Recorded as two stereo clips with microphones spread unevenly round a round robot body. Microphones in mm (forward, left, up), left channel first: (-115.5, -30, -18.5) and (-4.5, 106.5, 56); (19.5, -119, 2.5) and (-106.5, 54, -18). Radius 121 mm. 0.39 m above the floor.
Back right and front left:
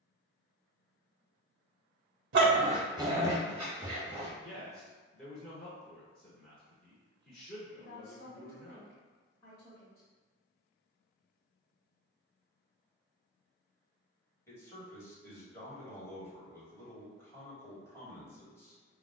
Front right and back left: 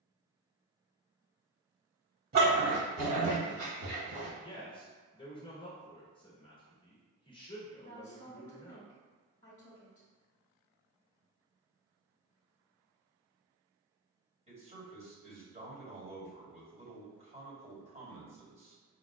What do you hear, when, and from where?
2.3 s a dog barking: 70° left, 0.6 m; by 4.3 s 135° left, 2.5 m
4.4 s a man speaking: 105° right, 0.9 m
7.8 s a woman speaking: 100° right, 1.0 m
14.5 s a man speaking: 175° left, 1.9 m